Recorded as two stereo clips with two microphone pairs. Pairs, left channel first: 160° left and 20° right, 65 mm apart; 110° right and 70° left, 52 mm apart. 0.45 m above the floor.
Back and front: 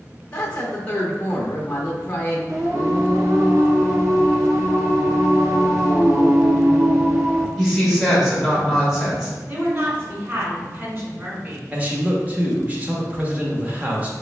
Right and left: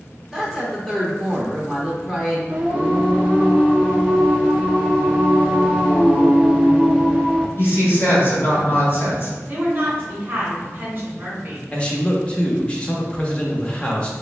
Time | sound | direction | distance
0.3 | a woman speaking | 150° left | 0.7 m
2.5 | singing | 5° left | 1.1 m
7.6 | a woman speaking | 105° right | 1.7 m
9.5 | a woman speaking | 20° left | 2.0 m
11.7 | a man speaking | 60° right | 0.8 m